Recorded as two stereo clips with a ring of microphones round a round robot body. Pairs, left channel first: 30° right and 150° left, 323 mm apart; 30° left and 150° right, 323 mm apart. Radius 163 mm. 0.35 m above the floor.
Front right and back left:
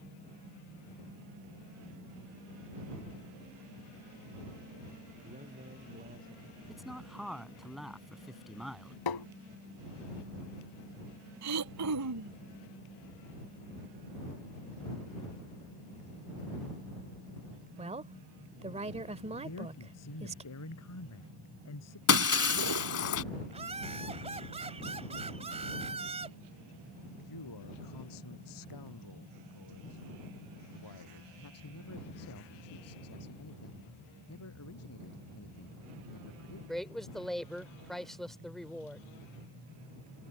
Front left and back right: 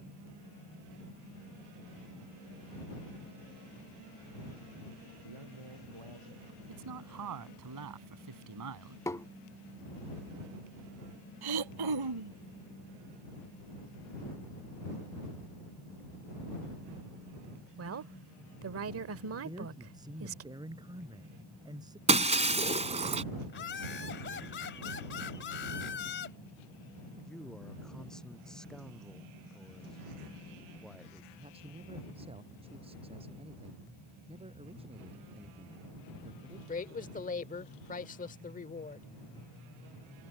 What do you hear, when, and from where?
5.2 s a man speaking: 145° right
6.7 s a man speaking: 120° right
9.1 s tapping: 50° right
11.4 s throat clearing: 170° right
17.8 s a woman speaking: 150° right
19.4 s a man speaking: 70° right
22.1 s breaking glass: 80° right
23.5 s laughter: 80° left
27.2 s a man speaking: 60° right
31.3 s a man speaking: 75° right
36.7 s a woman speaking: 60° left